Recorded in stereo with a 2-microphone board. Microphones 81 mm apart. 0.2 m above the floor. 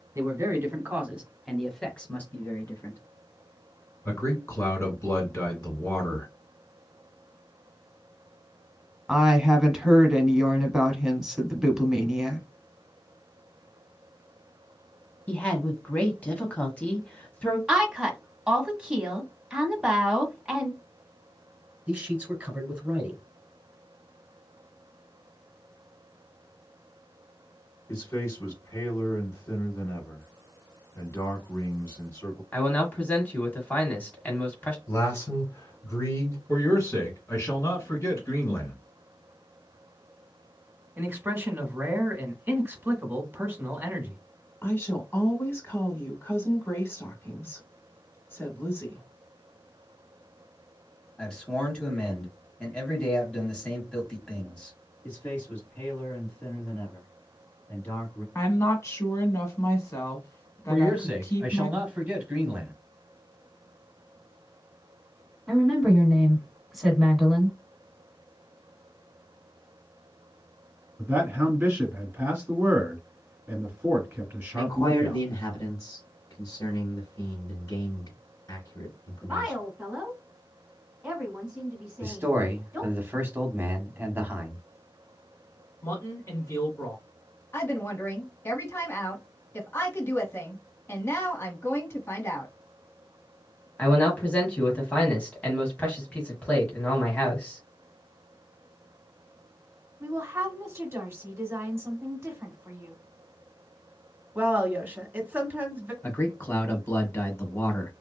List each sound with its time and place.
0.1 s a man speaking: 40° right (ahead or behind), 1.3 m; by 3.0 s 35° left (ahead or behind), 1.4 m
4.0 s a man speaking: 35° left (ahead or behind), 2 m
9.1 s a woman speaking: 10° right (ahead or behind), 1.1 m
15.3 s a woman speaking: 20° left (ahead or behind), 1.0 m
17.7 s a woman speaking: 10° right (ahead or behind), 1.2 m
21.9 s a man speaking: 20° right (ahead or behind), 1.7 m
27.9 s a man speaking: 40° left (ahead or behind), 1.3 m
32.5 s a man speaking: 25° left (ahead or behind), 1.1 m
34.9 s a man speaking: 40° left (ahead or behind), 2.5 m
36.5 s a man speaking: 35° left (ahead or behind), 2 m
41.0 s a man speaking: 25° right (ahead or behind), 1.2 m
44.6 s a woman speaking: 35° left (ahead or behind), 1.7 m
51.2 s a man speaking: 15° left (ahead or behind), 1.3 m
55.0 s a man speaking: 25° left (ahead or behind), 1.8 m
58.4 s a woman speaking: 40° left (ahead or behind), 1.3 m
60.7 s a man speaking: 15° right (ahead or behind), 1.4 m
65.5 s a woman speaking: centre (ahead or behind), 1.6 m
71.0 s a man speaking: 25° right (ahead or behind), 1.7 m
74.5 s a man speaking: 45° left (ahead or behind), 1.4 m
79.2 s a woman speaking: 15° right (ahead or behind), 1.5 m
82.0 s a man speaking: 25° right (ahead or behind), 1.0 m
85.8 s a man speaking: 40° left (ahead or behind), 2.0 m
87.5 s a woman speaking: 35° left (ahead or behind), 1.3 m
93.8 s a man speaking: 20° left (ahead or behind), 1.3 m
100.0 s a woman speaking: 30° right (ahead or behind), 1.2 m
104.3 s a woman speaking: 25° right (ahead or behind), 1.1 m
106.0 s a man speaking: 35° left (ahead or behind), 1.2 m